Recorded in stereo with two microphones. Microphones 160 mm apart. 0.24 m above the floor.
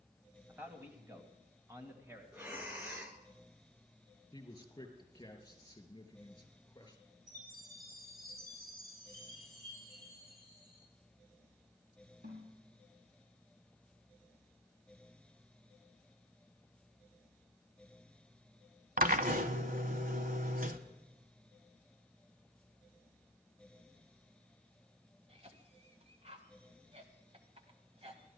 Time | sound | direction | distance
0.5 | a man speaking | 10° right (ahead or behind) | 1.8 m
2.3 | breathing | 10° right (ahead or behind) | 1.7 m
4.3 | a man speaking | 25° left (ahead or behind) | 4 m
7.3 | a chime | 25° right (ahead or behind) | 8 m
12.2 | a snare drum | 75° right (ahead or behind) | 7 m
19.0 | a drill | 55° right (ahead or behind) | 0.8 m
25.3 | a cough | 35° right (ahead or behind) | 1.6 m